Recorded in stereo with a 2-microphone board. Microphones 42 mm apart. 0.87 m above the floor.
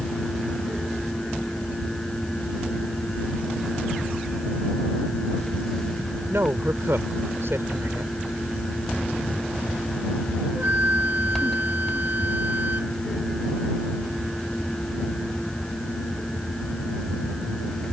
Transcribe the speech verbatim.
No, we're cooked, said Tamika.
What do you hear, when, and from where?
6.3 s a woman speaking: 80° right
10.6 s a flute: 45° right (ahead or behind)